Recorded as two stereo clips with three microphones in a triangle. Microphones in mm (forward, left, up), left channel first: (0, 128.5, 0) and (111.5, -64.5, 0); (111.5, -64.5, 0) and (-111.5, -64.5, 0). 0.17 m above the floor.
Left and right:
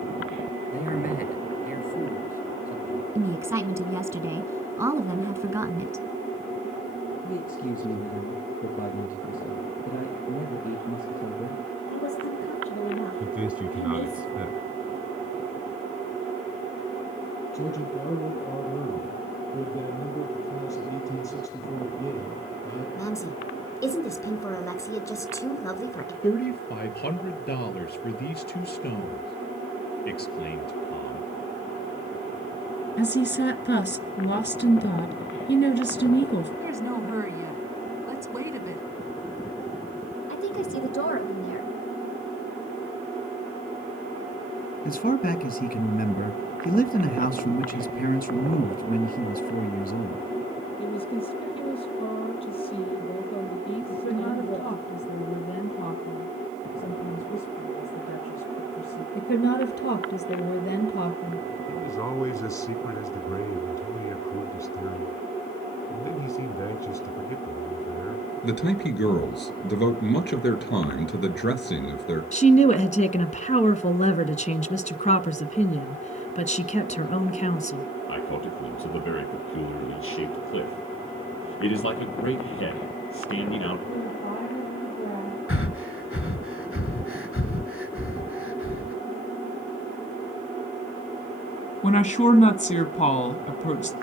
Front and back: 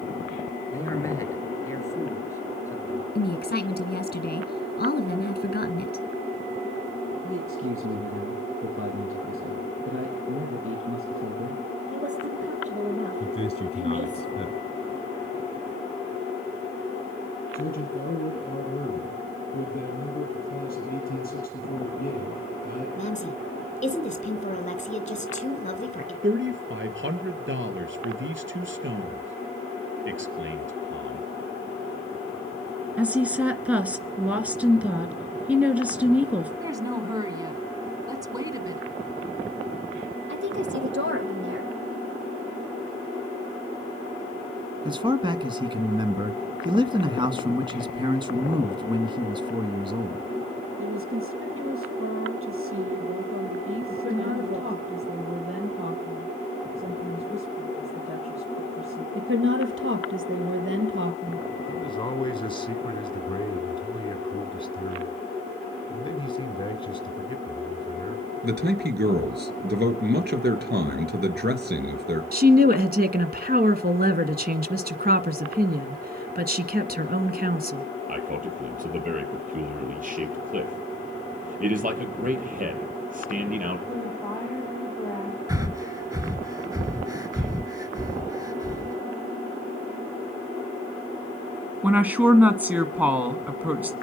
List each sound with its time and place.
0.7 s a man speaking: 75° left, 2.5 m
3.1 s a woman speaking: 15° left, 1.6 m
7.2 s a man speaking: 170° left, 4 m
11.9 s a woman speaking: 125° left, 4 m
13.2 s a man speaking: 20° left, 1.4 m
17.5 s a man speaking: 45° left, 5 m
23.0 s a woman speaking: 45° left, 2.5 m
26.2 s a man speaking: 160° left, 2.5 m
33.0 s a woman speaking: 95° left, 2.5 m
36.6 s a woman speaking: 125° right, 1.4 m
40.3 s a woman speaking: 150° left, 7.5 m
44.9 s a man speaking: 125° left, 1.6 m
50.8 s a woman speaking: 175° right, 4.5 m
53.9 s a woman speaking: 120° left, 5.5 m
59.1 s a woman speaking: 160° left, 3.5 m
61.7 s a man speaking: 50° left, 2.0 m
68.4 s a man speaking: 150° left, 2.5 m
72.3 s a woman speaking: 165° left, 1.6 m
78.1 s a man speaking: 130° left, 4.5 m
83.9 s a woman speaking: 75° left, 7 m
85.5 s breathing: 110° left, 0.7 m
91.8 s a woman speaking: 105° left, 1.4 m